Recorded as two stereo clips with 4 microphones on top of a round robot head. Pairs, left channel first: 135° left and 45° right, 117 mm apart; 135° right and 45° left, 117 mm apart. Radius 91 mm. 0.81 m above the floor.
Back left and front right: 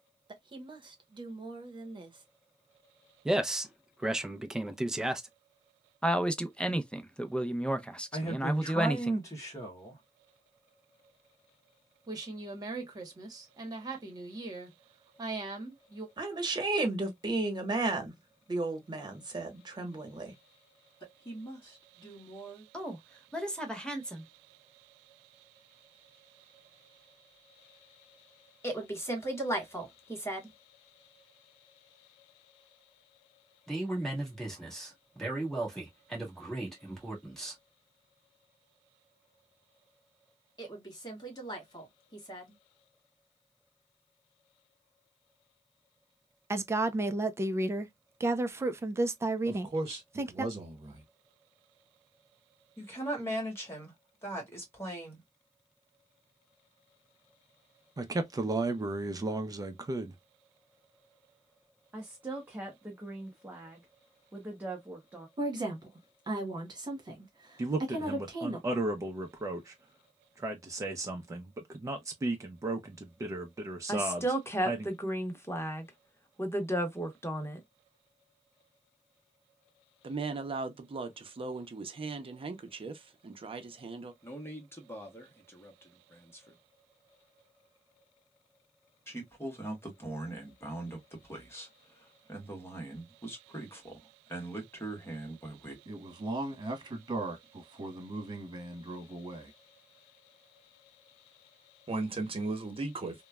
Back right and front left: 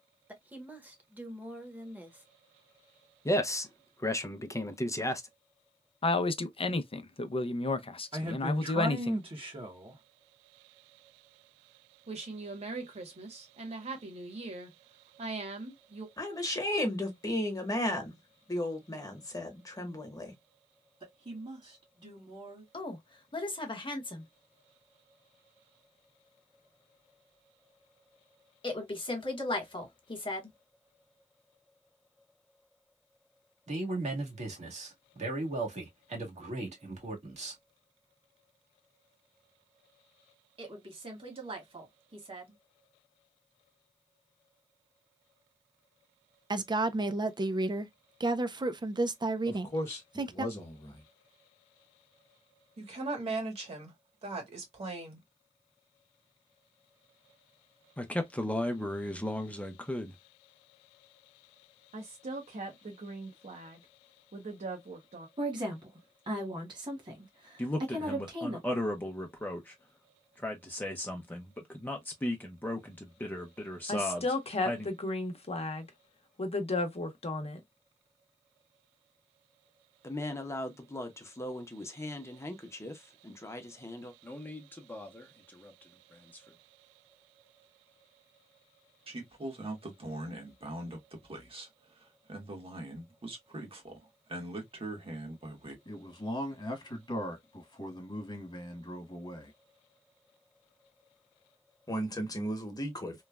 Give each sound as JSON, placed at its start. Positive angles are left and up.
{"t": 0.3, "sound": "a woman speaking", "azimuth_deg": -25, "distance_m": 1.0}
{"t": 3.2, "sound": "a man speaking", "azimuth_deg": -125, "distance_m": 0.6}
{"t": 6.0, "sound": "a man speaking", "azimuth_deg": -145, "distance_m": 0.6}
{"t": 8.1, "sound": "a man speaking", "azimuth_deg": 75, "distance_m": 1.1}
{"t": 12.1, "sound": "a woman speaking", "azimuth_deg": 15, "distance_m": 1.2}
{"t": 16.2, "sound": "a woman speaking", "azimuth_deg": -85, "distance_m": 1.2}
{"t": 21.0, "sound": "a woman speaking", "azimuth_deg": 80, "distance_m": 1.7}
{"t": 22.7, "sound": "a woman speaking", "azimuth_deg": -145, "distance_m": 1.1}
{"t": 28.6, "sound": "a woman speaking", "azimuth_deg": -160, "distance_m": 1.4}
{"t": 33.7, "sound": "a man speaking", "azimuth_deg": 50, "distance_m": 1.6}
{"t": 40.6, "sound": "a woman speaking", "azimuth_deg": 80, "distance_m": 1.6}
{"t": 46.5, "sound": "a woman speaking", "azimuth_deg": 15, "distance_m": 0.5}
{"t": 49.5, "sound": "a man speaking", "azimuth_deg": -80, "distance_m": 1.1}
{"t": 52.8, "sound": "a woman speaking", "azimuth_deg": 65, "distance_m": 1.7}
{"t": 58.0, "sound": "a man speaking", "azimuth_deg": -65, "distance_m": 0.7}
{"t": 61.9, "sound": "a woman speaking", "azimuth_deg": 30, "distance_m": 0.8}
{"t": 65.4, "sound": "a woman speaking", "azimuth_deg": 0, "distance_m": 1.4}
{"t": 67.6, "sound": "a man speaking", "azimuth_deg": -75, "distance_m": 0.7}
{"t": 73.9, "sound": "a woman speaking", "azimuth_deg": -160, "distance_m": 0.9}
{"t": 80.0, "sound": "a woman speaking", "azimuth_deg": -75, "distance_m": 0.7}
{"t": 84.2, "sound": "a man speaking", "azimuth_deg": 175, "distance_m": 0.9}
{"t": 89.1, "sound": "a man speaking", "azimuth_deg": 70, "distance_m": 1.4}
{"t": 95.8, "sound": "a man speaking", "azimuth_deg": -90, "distance_m": 1.4}
{"t": 101.9, "sound": "a man speaking", "azimuth_deg": -80, "distance_m": 1.0}